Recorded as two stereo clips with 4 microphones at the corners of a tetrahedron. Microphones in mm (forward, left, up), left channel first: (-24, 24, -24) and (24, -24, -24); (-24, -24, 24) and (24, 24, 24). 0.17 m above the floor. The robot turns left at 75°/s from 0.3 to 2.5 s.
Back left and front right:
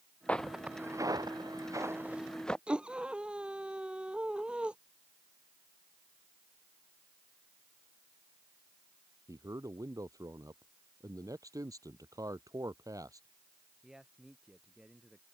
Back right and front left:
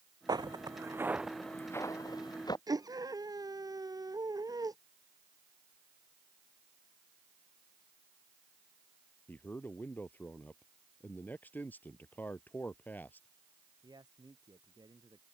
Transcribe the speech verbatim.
He heard a window thrown up, and the next instant a car tore past. He asked Mitya to get into the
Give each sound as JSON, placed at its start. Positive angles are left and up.
{"t": 0.3, "sound": "footsteps", "azimuth_deg": 65}
{"t": 2.7, "sound": "a scream", "azimuth_deg": 30}
{"t": 9.3, "sound": "a man speaking", "azimuth_deg": -70}
{"t": 13.8, "sound": "a man speaking", "azimuth_deg": 35}